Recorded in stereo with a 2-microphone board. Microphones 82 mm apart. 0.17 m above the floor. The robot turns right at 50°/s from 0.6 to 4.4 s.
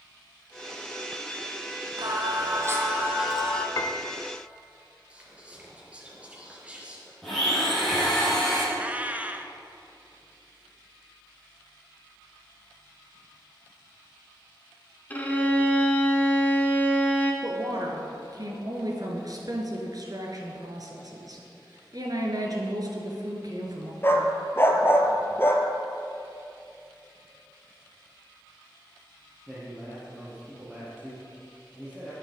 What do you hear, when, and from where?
2.0 s singing: 70° right, 2 m; by 3.7 s 15° left, 2 m
3.8 s a piano: 45° left (ahead or behind), 0.7 m; by 4.2 s 40° left (ahead or behind), 0.7 m
5.1 s whispering: 15° right (ahead or behind), 4 m
7.2 s a blender: 5° left (ahead or behind), 5.5 m
8.8 s a cat meowing: 20° right (ahead or behind), 0.9 m
15.1 s a violin: 20° left (ahead or behind), 2 m
17.4 s a woman speaking: 50° right (ahead or behind), 2.5 m
24.0 s a dog barking: 30° left (ahead or behind), 1.4 m
29.5 s a man speaking: 20° right (ahead or behind), 5 m